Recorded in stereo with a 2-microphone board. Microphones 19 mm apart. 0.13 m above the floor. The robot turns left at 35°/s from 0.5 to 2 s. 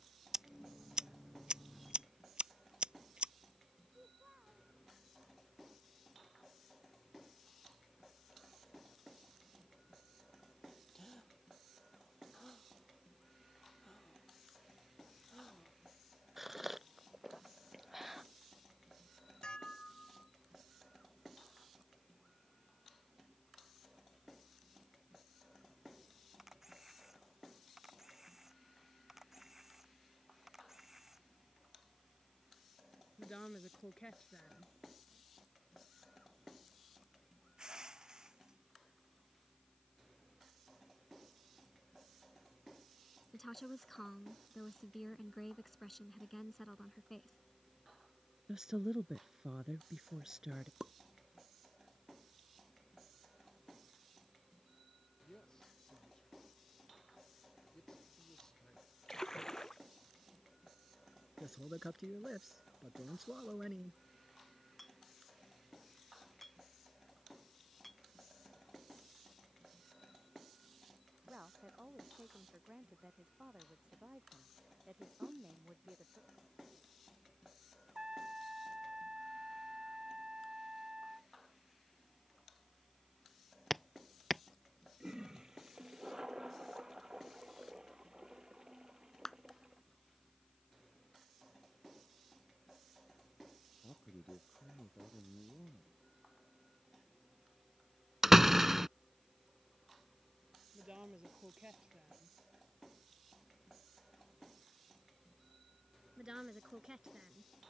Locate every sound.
0.3 s ticking: 25° right (ahead or behind); by 3.3 s 65° right (ahead or behind)
3.9 s a child speaking: 45° right (ahead or behind)
10.9 s a gasp: 25° left (ahead or behind)
16.4 s a gasp: 10° right (ahead or behind)
19.4 s dishes clattering: 50° left (ahead or behind)
26.4 s a camera shutter: 15° right (ahead or behind)
33.2 s a woman speaking: 40° left (ahead or behind)
37.6 s crushing: 40° right (ahead or behind)
43.3 s a woman speaking: 10° left (ahead or behind)
48.5 s a woman speaking: 25° right (ahead or behind)
50.8 s a pop: 25° right (ahead or behind)
55.2 s a man speaking: 35° left (ahead or behind)
59.1 s a splash: 30° left (ahead or behind)
61.4 s a man speaking: 15° right (ahead or behind)
64.8 s a clink: 5° left (ahead or behind)
71.3 s a woman speaking: 70° right (ahead or behind)
75.2 s a whoosh: 80° right
78.0 s a trumpet: 50° right (ahead or behind)
83.7 s hammering: 5° left (ahead or behind)
85.0 s a toilet flushing: 35° right (ahead or behind)
89.2 s a clap: 25° left (ahead or behind)
93.8 s a man speaking: 35° left (ahead or behind)
98.2 s a door slam: 20° right (ahead or behind)
100.7 s a woman speaking: 65° right (ahead or behind)
106.2 s a woman speaking: 40° right (ahead or behind)